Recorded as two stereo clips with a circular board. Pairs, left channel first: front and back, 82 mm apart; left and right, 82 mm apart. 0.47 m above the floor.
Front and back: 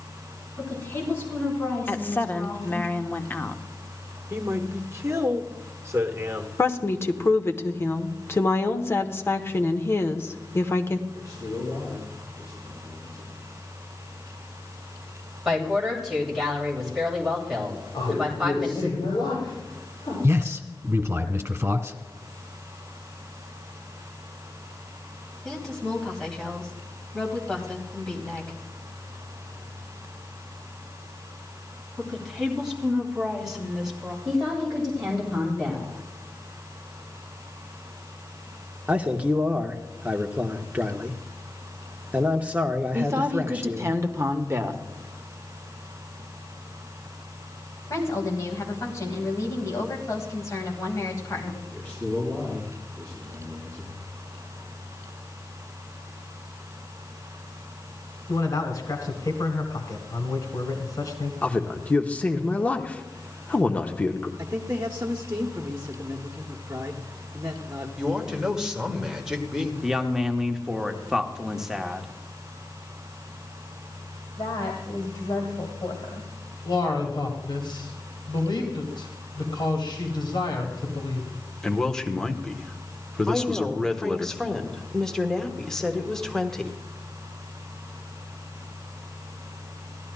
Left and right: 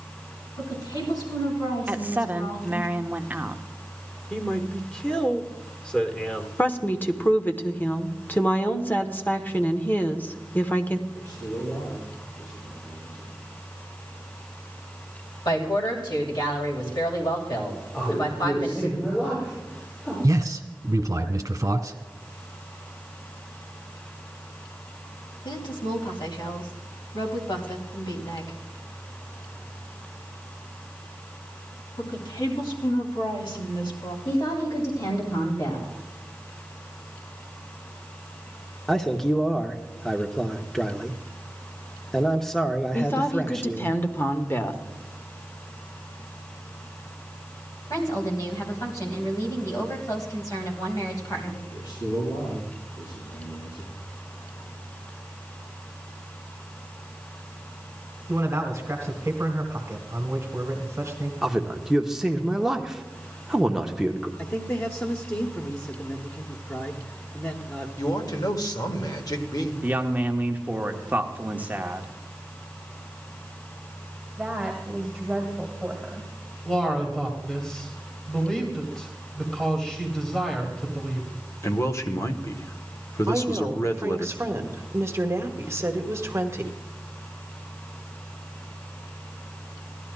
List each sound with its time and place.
0.6 s a woman speaking: 65° left, 6 m
1.9 s a woman speaking: 40° right, 0.8 m
4.3 s a man speaking: 160° left, 1.2 m
6.6 s a woman speaking: 40° left, 1.0 m
11.1 s a man speaking: 45° left, 7.5 m
15.4 s a woman speaking: 95° left, 2.5 m
17.9 s a man speaking: 25° left, 7.5 m
20.2 s a man speaking: 125° right, 1.5 m
25.4 s a woman speaking: 85° left, 3 m
32.0 s a woman speaking: 95° left, 3.5 m
34.2 s a woman speaking: 100° left, 3 m
38.9 s a man speaking: 160° left, 0.7 m
42.9 s a woman speaking: 140° left, 1.0 m
47.9 s a woman speaking: 50° left, 3 m
51.7 s a man speaking: 80° left, 5.5 m
58.3 s a man speaking: 30° right, 1.6 m
61.4 s a man speaking: 15° right, 0.7 m
64.4 s a man speaking: 135° left, 1.3 m
68.0 s a man speaking: 100° left, 1.6 m
69.8 s a woman speaking: 105° right, 1.0 m
74.4 s a woman speaking: 5° right, 2.5 m
76.7 s a man speaking: 10° left, 2 m
81.6 s a man speaking: 80° left, 1.0 m
83.3 s a woman speaking: 80° right, 1.3 m